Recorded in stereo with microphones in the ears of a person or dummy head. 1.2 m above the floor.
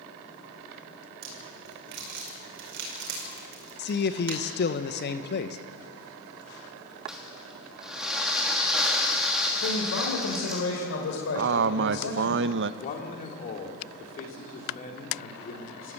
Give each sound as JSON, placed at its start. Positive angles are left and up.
{"t": 1.2, "sound": "a crack", "side_deg": -60, "distance_m": 5.5}
{"t": 3.8, "sound": "a man speaking", "side_deg": 50, "distance_m": 1.2}
{"t": 7.1, "sound": "crumpling", "side_deg": 0, "distance_m": 2.5}
{"t": 9.6, "sound": "a man speaking", "side_deg": 90, "distance_m": 4.0}
{"t": 11.3, "sound": "a man speaking", "side_deg": -60, "distance_m": 0.8}
{"t": 12.8, "sound": "a man speaking", "side_deg": 45, "distance_m": 3.0}